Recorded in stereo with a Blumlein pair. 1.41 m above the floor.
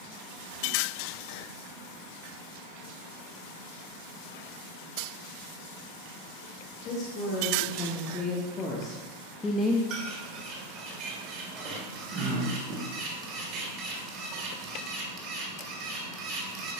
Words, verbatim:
This word can reinforce. Ini.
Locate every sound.
6.8 s a woman speaking: 35° left, 2 m; by 9.8 s 5° left, 0.7 m
9.9 s a bird: 35° right, 1.7 m